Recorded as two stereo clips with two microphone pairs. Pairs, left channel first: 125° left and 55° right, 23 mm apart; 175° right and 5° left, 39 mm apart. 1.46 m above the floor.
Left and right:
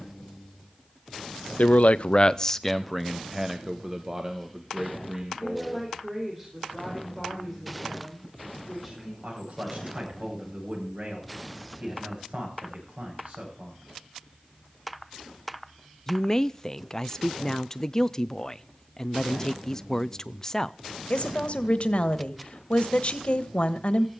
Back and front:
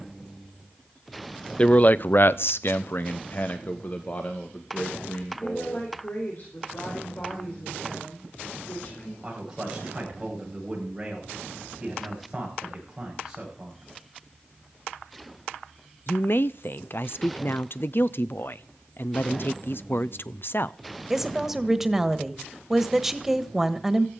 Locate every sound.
1.6 s a man speaking: 125° left, 0.6 m; by 5.9 s 120° right, 2.5 m
5.4 s a woman speaking: 135° right, 4.5 m
9.2 s a man speaking: 65° right, 9.5 m
16.1 s a woman speaking: 175° right, 0.6 m
21.1 s a woman speaking: 90° left, 1.4 m